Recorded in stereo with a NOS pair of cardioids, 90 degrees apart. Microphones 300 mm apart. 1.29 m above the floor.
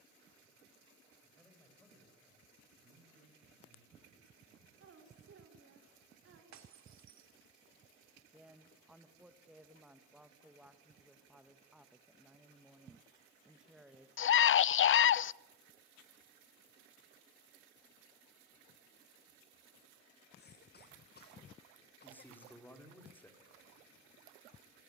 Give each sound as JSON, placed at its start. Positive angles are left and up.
{"t": 1.2, "sound": "a man speaking", "azimuth_deg": 5, "distance_m": 7.0}
{"t": 2.8, "sound": "a man speaking", "azimuth_deg": -35, "distance_m": 8.5}
{"t": 4.8, "sound": "a woman speaking", "azimuth_deg": -45, "distance_m": 5.0}
{"t": 6.5, "sound": "breaking glass", "azimuth_deg": -65, "distance_m": 2.5}
{"t": 8.3, "sound": "a woman speaking", "azimuth_deg": -5, "distance_m": 1.3}
{"t": 14.2, "sound": "a scream", "azimuth_deg": 40, "distance_m": 0.6}
{"t": 20.4, "sound": "a cough", "azimuth_deg": 35, "distance_m": 1.5}
{"t": 22.0, "sound": "a man speaking", "azimuth_deg": 5, "distance_m": 4.0}